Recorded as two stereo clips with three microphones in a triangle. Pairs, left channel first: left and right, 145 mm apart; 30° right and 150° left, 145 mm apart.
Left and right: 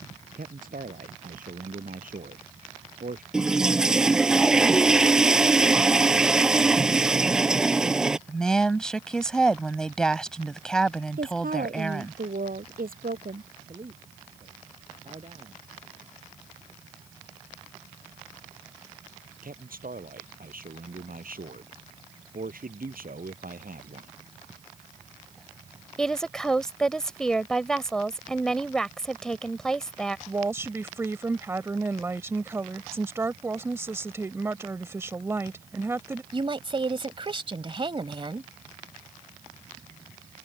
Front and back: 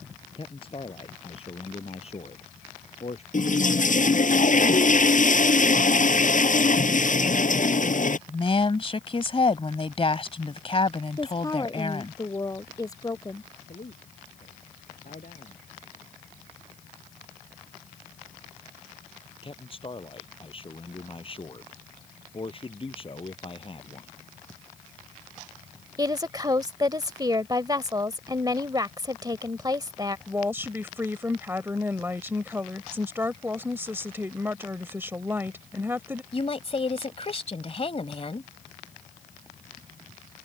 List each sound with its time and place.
0.3 s a man speaking: 80° right; by 3.2 s 70° right
3.3 s a toilet flushing: 5° right
8.3 s a woman speaking: 5° left
11.2 s a woman speaking: 95° right
13.7 s a man speaking: 50° right
19.4 s a man speaking: 80° right
26.0 s a woman speaking: 170° left
30.3 s a woman speaking: 145° right
36.3 s a woman speaking: 55° right